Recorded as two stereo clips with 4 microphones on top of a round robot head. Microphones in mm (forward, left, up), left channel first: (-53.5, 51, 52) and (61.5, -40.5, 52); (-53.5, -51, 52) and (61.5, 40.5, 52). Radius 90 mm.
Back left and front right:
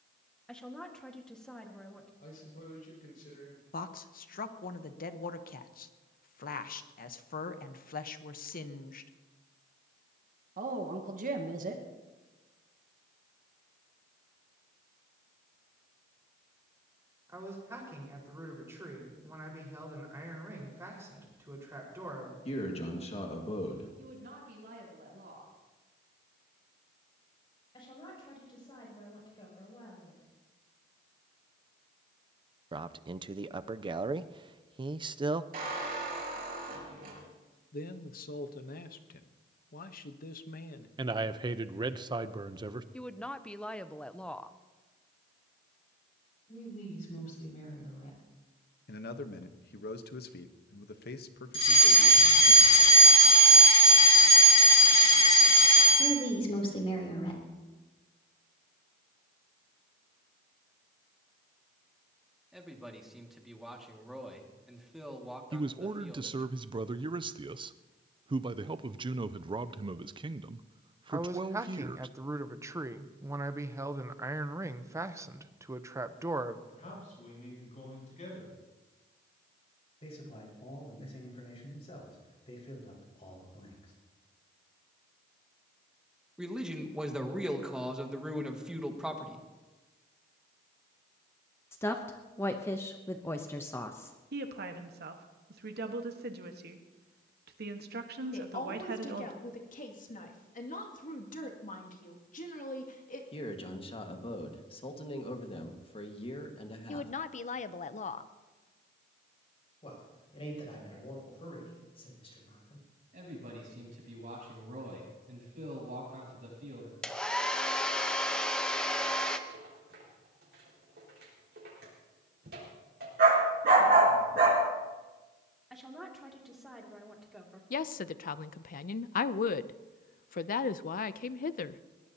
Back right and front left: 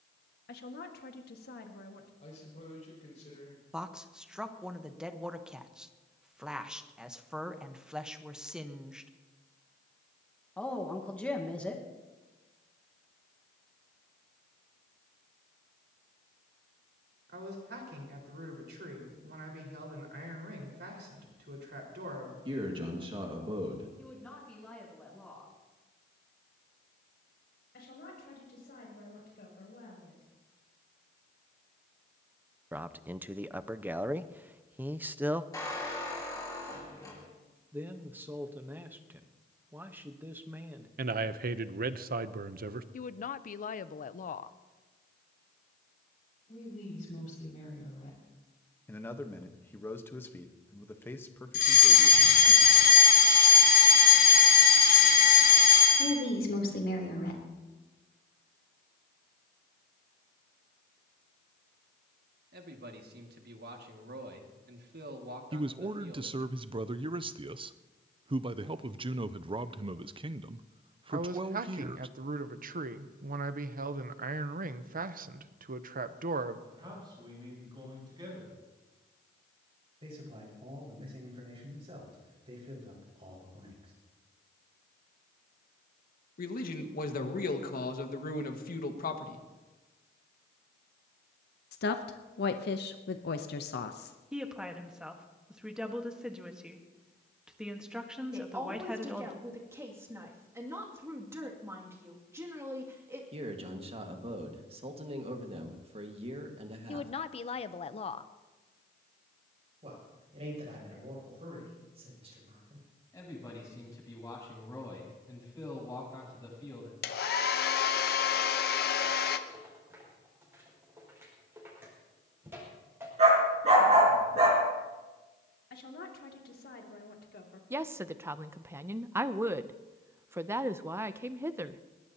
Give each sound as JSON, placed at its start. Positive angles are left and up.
{"t": 0.5, "sound": "a woman speaking", "azimuth_deg": -135, "distance_m": 1.7}
{"t": 2.2, "sound": "a man speaking", "azimuth_deg": 175, "distance_m": 6.0}
{"t": 3.7, "sound": "a woman speaking", "azimuth_deg": 125, "distance_m": 1.1}
{"t": 10.6, "sound": "a woman speaking", "azimuth_deg": -60, "distance_m": 1.4}
{"t": 17.3, "sound": "a man speaking", "azimuth_deg": 35, "distance_m": 5.0}
{"t": 22.4, "sound": "a man speaking", "azimuth_deg": 95, "distance_m": 1.9}
{"t": 24.0, "sound": "a woman speaking", "azimuth_deg": -60, "distance_m": 8.5}
{"t": 27.7, "sound": "a woman speaking", "azimuth_deg": -160, "distance_m": 7.0}
{"t": 32.7, "sound": "a man speaking", "azimuth_deg": -30, "distance_m": 0.6}
{"t": 35.5, "sound": "a squeak", "azimuth_deg": -75, "distance_m": 5.0}
{"t": 37.7, "sound": "a man speaking", "azimuth_deg": 115, "distance_m": 1.0}
{"t": 41.0, "sound": "a man speaking", "azimuth_deg": 20, "distance_m": 0.7}
{"t": 42.9, "sound": "a woman speaking", "azimuth_deg": -135, "distance_m": 0.7}
{"t": 46.5, "sound": "a woman speaking", "azimuth_deg": 180, "distance_m": 5.5}
{"t": 48.9, "sound": "a man speaking", "azimuth_deg": 145, "distance_m": 1.1}
{"t": 51.5, "sound": "a fire alarm", "azimuth_deg": -165, "distance_m": 5.5}
{"t": 56.0, "sound": "a woman speaking", "azimuth_deg": -165, "distance_m": 3.5}
{"t": 62.5, "sound": "a man speaking", "azimuth_deg": 50, "distance_m": 2.0}
{"t": 65.5, "sound": "a man speaking", "azimuth_deg": 0, "distance_m": 0.5}
{"t": 71.1, "sound": "a man speaking", "azimuth_deg": 30, "distance_m": 0.8}
{"t": 76.7, "sound": "a man speaking", "azimuth_deg": 100, "distance_m": 9.0}
{"t": 80.0, "sound": "a man speaking", "azimuth_deg": 90, "distance_m": 5.0}
{"t": 86.4, "sound": "a man speaking", "azimuth_deg": -125, "distance_m": 1.7}
{"t": 91.7, "sound": "a woman speaking", "azimuth_deg": -145, "distance_m": 0.8}
{"t": 94.3, "sound": "a woman speaking", "azimuth_deg": -45, "distance_m": 1.4}
{"t": 98.3, "sound": "a woman speaking", "azimuth_deg": 110, "distance_m": 2.5}
{"t": 103.3, "sound": "a man speaking", "azimuth_deg": 90, "distance_m": 1.7}
{"t": 106.9, "sound": "a woman speaking", "azimuth_deg": 175, "distance_m": 0.7}
{"t": 109.8, "sound": "a man speaking", "azimuth_deg": 90, "distance_m": 6.5}
{"t": 113.1, "sound": "a man speaking", "azimuth_deg": -70, "distance_m": 9.0}
{"t": 117.0, "sound": "a hair dryer", "azimuth_deg": -135, "distance_m": 0.9}
{"t": 119.5, "sound": "a rattle", "azimuth_deg": -35, "distance_m": 5.5}
{"t": 123.2, "sound": "a dog barking", "azimuth_deg": -5, "distance_m": 4.0}
{"t": 125.7, "sound": "a woman speaking", "azimuth_deg": -125, "distance_m": 2.5}
{"t": 127.7, "sound": "a woman speaking", "azimuth_deg": 115, "distance_m": 0.5}